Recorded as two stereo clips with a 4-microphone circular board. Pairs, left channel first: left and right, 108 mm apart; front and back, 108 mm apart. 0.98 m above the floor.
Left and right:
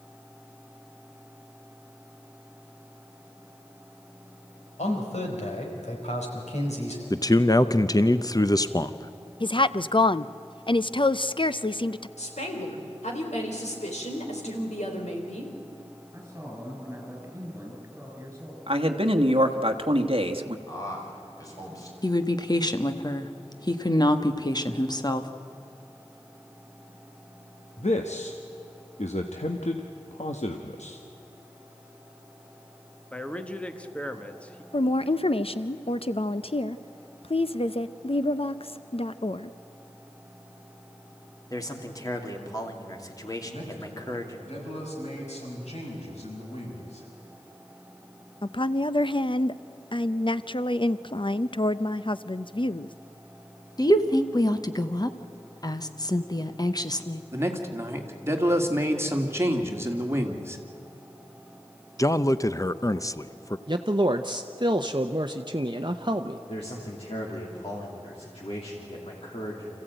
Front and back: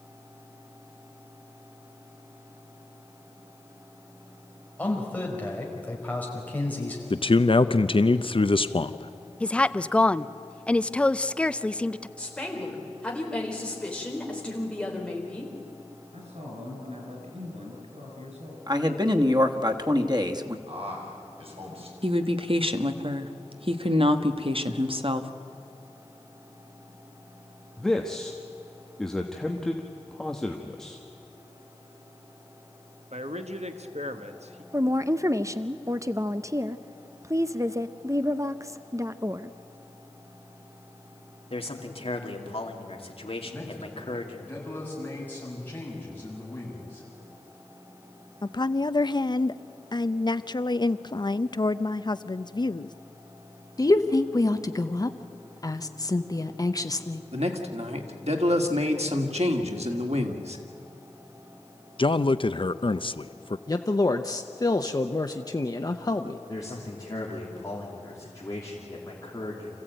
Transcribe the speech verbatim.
On the third day, they passed Mackenzie's... The two now continued through the swamp. His hat was gone, and his toes scarcely seemed to... Spangle, have you any suspicion as to who the other may be? I saw him when I left England twelve years old. I had been in New York about twenty days when... Ah, his home. He would be patient with her. He could not be patient himself. This is attempted positiveness. By rigid experiments. For more information or to volunteer, please visit LibriVox dot org. There's something terribly appalling in our situation, yet my courage... Nicholas made some changes in the wings. Upon the other hand, I'm naturally inclined toward my husband's views. Do you think we ought to go up? Asked Cynthia anxiously. The next night, Daedalus made some changes in the wings. John looked at her earnestly. For Yet the Lord still showed mercy to me and upheld me. There's something terribly appalling in our situation, yet my courage...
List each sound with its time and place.
4.8 s a man speaking: 75° left, 4.5 m
7.1 s a man speaking: 35° left, 0.6 m
9.4 s a woman speaking: 80° left, 0.6 m
12.2 s a woman speaking: 80° left, 4 m
16.1 s a man speaking: 160° right, 6.5 m
18.7 s a man speaking: 125° right, 1.3 m
20.7 s a man speaking: 150° left, 5.5 m
22.0 s a woman speaking: 145° left, 1.2 m
27.8 s a man speaking: 85° left, 1.1 m
33.1 s a man speaking: 170° left, 1.3 m
34.7 s a woman speaking: 120° left, 0.5 m
41.5 s a man speaking: 30° left, 2.5 m
43.4 s a man speaking: 75° left, 6.5 m
48.4 s a woman speaking: 50° left, 0.6 m
53.8 s a woman speaking: 50° left, 0.9 m
57.3 s a man speaking: 160° right, 2 m
62.0 s a man speaking: 35° left, 0.6 m
63.7 s a man speaking: 50° right, 0.7 m
66.5 s a man speaking: 60° left, 2.5 m